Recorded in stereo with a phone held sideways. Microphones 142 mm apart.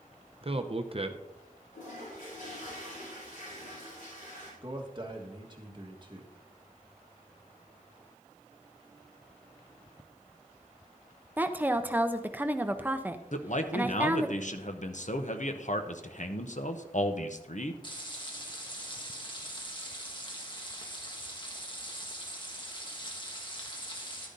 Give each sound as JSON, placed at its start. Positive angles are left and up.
{"t": 0.4, "sound": "a man speaking", "side_deg": -40, "distance_m": 0.7}
{"t": 1.7, "sound": "a toilet flushing", "side_deg": 75, "distance_m": 5.0}
{"t": 4.6, "sound": "a man speaking", "side_deg": -35, "distance_m": 1.3}
{"t": 11.4, "sound": "a woman speaking", "side_deg": -15, "distance_m": 0.6}
{"t": 13.3, "sound": "a man speaking", "side_deg": 60, "distance_m": 0.7}
{"t": 17.8, "sound": "frying", "side_deg": 35, "distance_m": 1.4}